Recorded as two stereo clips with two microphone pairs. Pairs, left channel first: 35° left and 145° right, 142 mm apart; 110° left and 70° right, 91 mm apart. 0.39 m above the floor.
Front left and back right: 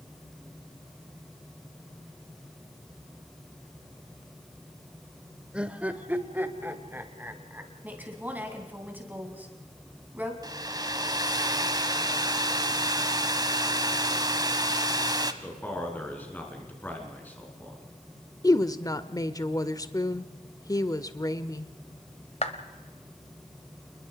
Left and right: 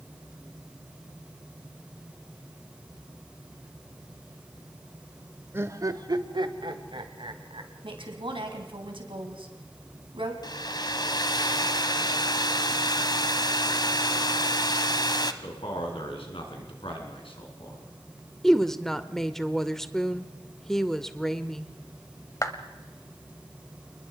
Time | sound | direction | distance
5.5 | laughter | 70° right | 1.0 m
7.8 | a woman speaking | 70° right | 3.5 m
10.4 | a hair dryer | 150° left | 1.0 m
15.4 | a man speaking | 110° left | 4 m
18.4 | a woman speaking | 25° left | 0.8 m
22.4 | a clap | 65° left | 1.3 m